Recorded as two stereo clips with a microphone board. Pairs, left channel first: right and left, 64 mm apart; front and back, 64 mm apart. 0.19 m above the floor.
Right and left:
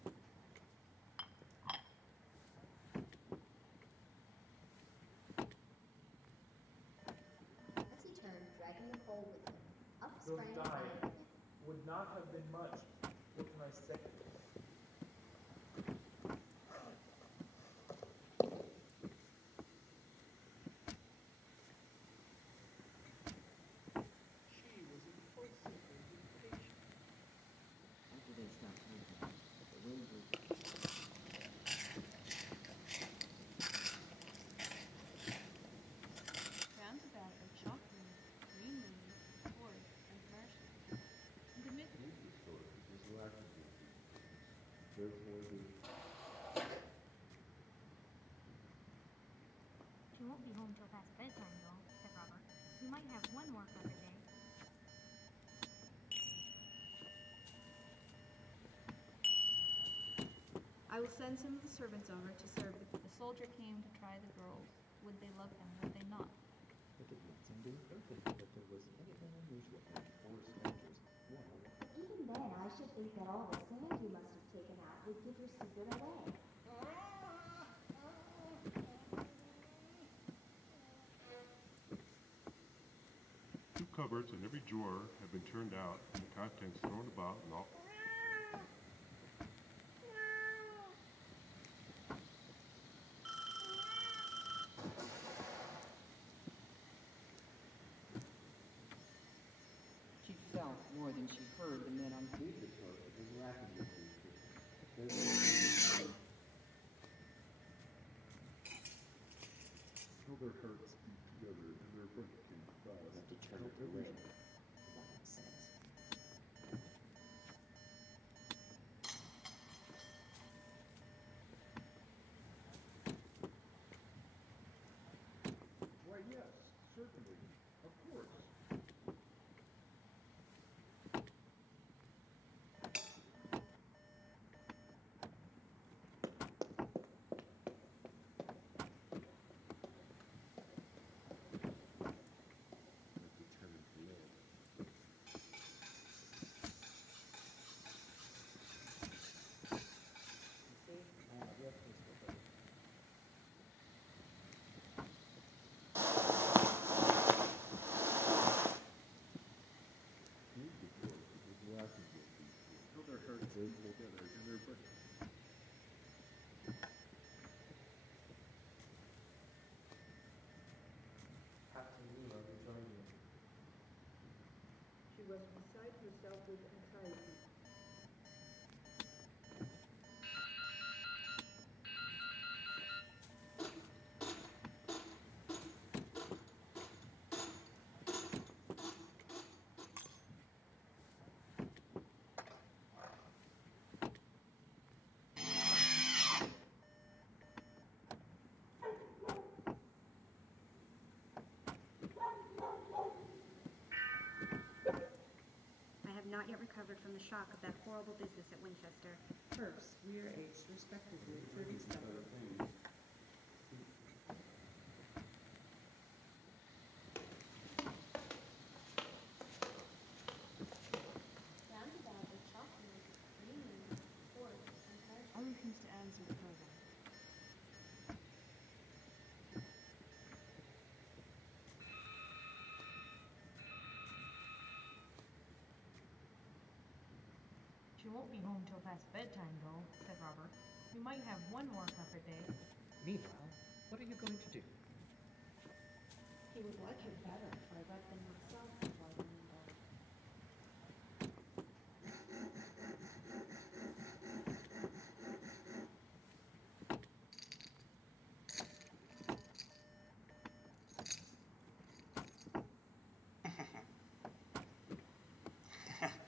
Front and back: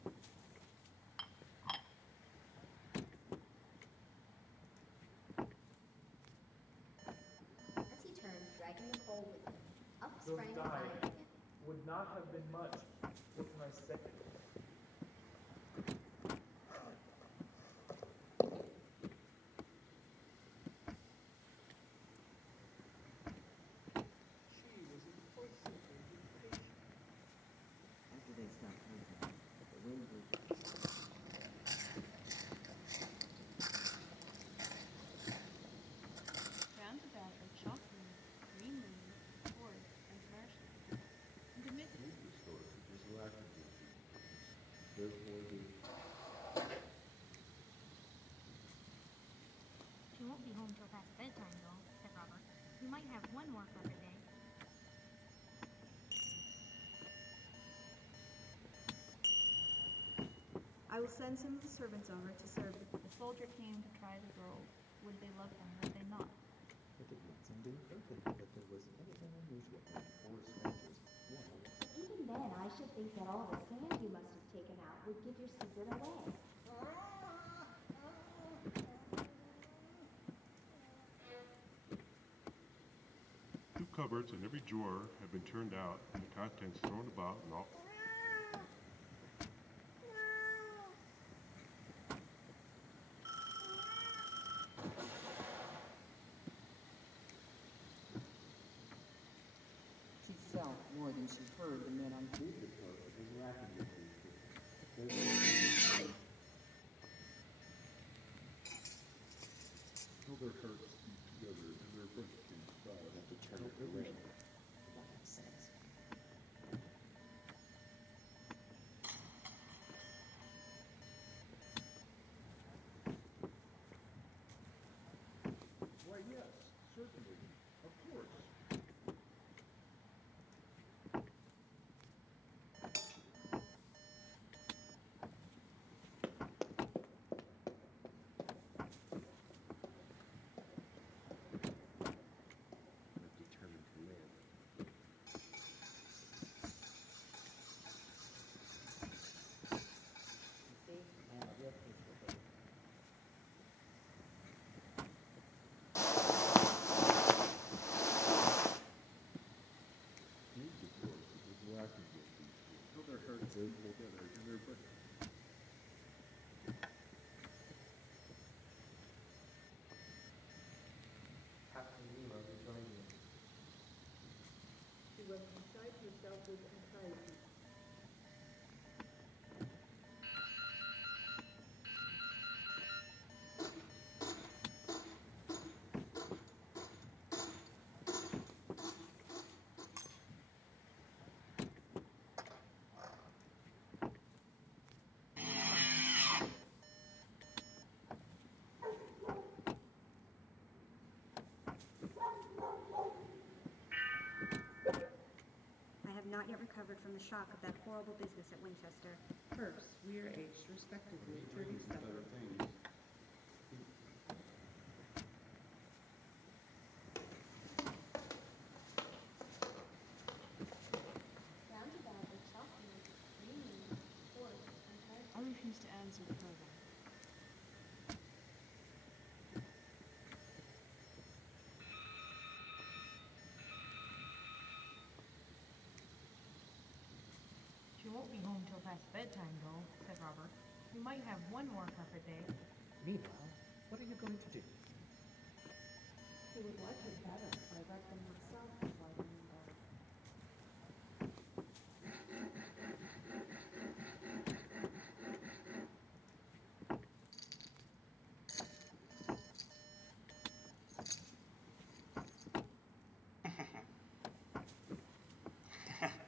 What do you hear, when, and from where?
1.2 s dishes clattering: 65° left, 0.8 m
7.9 s a woman speaking: 85° left, 9.5 m
10.2 s a man speaking: 45° left, 8 m
14.1 s a zipper: 40° right, 2.5 m
24.5 s a woman speaking: 20° right, 4 m
28.1 s a man speaking: 25° right, 2.0 m
30.3 s chewing: 175° left, 1.5 m
36.8 s a woman speaking: 140° left, 1.2 m
42.0 s a man speaking: 85° left, 6.5 m
45.8 s a sliding door: straight ahead, 7 m
50.1 s a woman speaking: 65° right, 1.4 m
56.1 s a chime: 160° right, 2 m
60.9 s a woman speaking: 155° left, 2.0 m
63.0 s a woman speaking: 170° left, 1.4 m
67.0 s a man speaking: 35° left, 5 m
71.8 s a woman speaking: 85° left, 5.5 m
76.7 s crying: 15° left, 3.5 m
81.2 s a violin: 125° left, 4 m
83.8 s a man speaking: 110° right, 1.0 m
87.7 s a cat meowing: 30° left, 0.9 m
93.2 s a phone ringing: 175° left, 1.5 m
94.8 s an explosion: 120° left, 5.5 m
100.2 s a woman speaking: 155° left, 6 m
102.4 s a man speaking: 5° right, 6.5 m
105.1 s a zipper: 60° right, 1.1 m
108.7 s cutlery clinking: 30° left, 2.5 m
110.3 s a man speaking: 120° left, 3.5 m
113.1 s a man speaking: 40° left, 6 m
119.0 s keys jangling: 170° left, 0.9 m
126.0 s a man speaking: 40° left, 3.5 m
132.9 s a bell: 165° left, 1.9 m
136.2 s running footsteps: 115° left, 0.9 m; by 143.1 s 5° right, 7 m
143.2 s a man speaking: 70° left, 2.5 m
145.3 s cutlery clinking: 10° left, 9 m
150.7 s a man speaking: 125° left, 6 m
155.9 s a whoosh: 40° left, 1.1 m
160.6 s a man speaking: 75° left, 3 m
162.9 s a man speaking: 25° right, 2.5 m
166.8 s tapping: 85° right, 0.6 m
171.7 s a man speaking: 70° left, 10 m
175.1 s a woman speaking: 40° right, 2.5 m
180.2 s dripping: 175° left, 2 m
183.6 s a rattle: 20° right, 3.5 m
190.0 s breaking glass: 140° left, 3 m
192.4 s a clink: 145° left, 6.5 m
195.4 s a zipper: 155° left, 1.3 m
198.8 s a dog barking: 160° left, 3 m
203.9 s a bell: 120° left, 0.5 m
206.1 s a woman speaking: 25° left, 1.8 m
209.6 s a woman speaking: 65° left, 3 m
211.2 s a man speaking: 85° left, 8 m
212.8 s tapping: 115° left, 0.9 m
217.2 s footsteps: 35° right, 2.5 m; by 221.5 s straight ahead, 5.5 m
221.7 s a woman speaking: 15° left, 9 m
225.3 s a woman speaking: 90° left, 1.4 m
231.8 s dripping: 115° left, 9.5 m
238.0 s a woman speaking: 150° left, 1.7 m
243.0 s a man speaking: 160° left, 3 m
246.5 s a woman speaking: 20° left, 6.5 m
252.0 s sawing: 120° left, 1.3 m
257.3 s keys jangling: straight ahead, 2 m
263.4 s laughter: 145° left, 1.3 m